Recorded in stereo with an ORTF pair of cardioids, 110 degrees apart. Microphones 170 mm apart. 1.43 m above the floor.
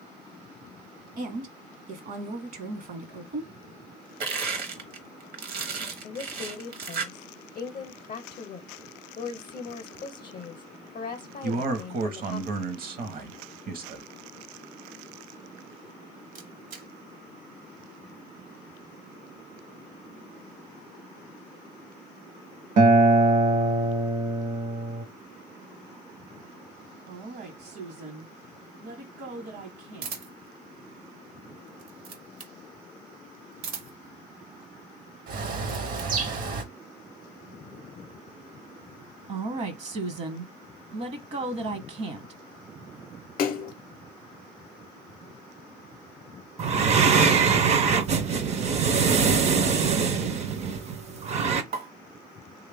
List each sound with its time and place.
1.2 s a woman speaking: 60° right, 1.2 m
4.2 s crushing: 60° right, 1.0 m
6.0 s a woman speaking: 55° left, 0.6 m
11.4 s a man speaking: 60° right, 0.9 m
16.4 s a camera shutter: 50° right, 0.8 m
22.8 s a guitar: 50° right, 0.8 m
27.1 s a woman speaking: 65° right, 1.2 m
30.0 s a camera shutter: 65° right, 0.8 m
35.3 s a bird: 55° right, 0.8 m
39.3 s a woman speaking: 45° right, 0.8 m
43.4 s a splash: 60° left, 0.6 m
46.6 s breathing: 40° right, 0.5 m
51.7 s a pop: 65° right, 1.1 m